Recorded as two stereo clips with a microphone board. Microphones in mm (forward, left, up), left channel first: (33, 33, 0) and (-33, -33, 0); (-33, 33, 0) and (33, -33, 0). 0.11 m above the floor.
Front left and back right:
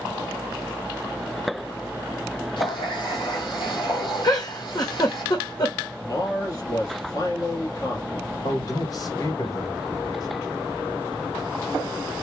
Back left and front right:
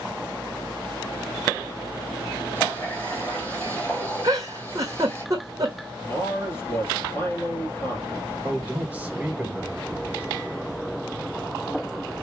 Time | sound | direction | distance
2.6 | a running tap | 75° left | 2.5 m
4.2 | a giggle | 5° left | 1.6 m
6.0 | a man speaking | 75° left | 2 m
8.4 | a man speaking | 25° left | 2 m